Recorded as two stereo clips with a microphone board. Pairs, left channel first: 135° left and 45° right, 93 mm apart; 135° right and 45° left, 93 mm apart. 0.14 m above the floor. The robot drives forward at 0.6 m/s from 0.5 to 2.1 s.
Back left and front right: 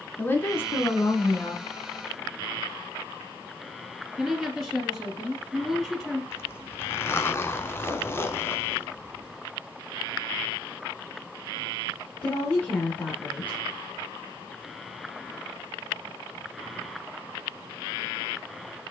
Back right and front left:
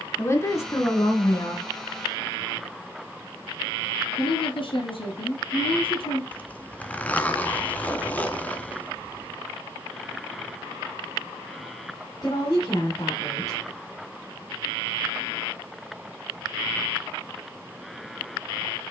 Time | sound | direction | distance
0.2 | a woman speaking | 175° right | 1.3 m
4.2 | a woman speaking | 135° right | 3 m
6.3 | a zipper | 165° left | 0.9 m
12.2 | a woman speaking | 160° right | 2 m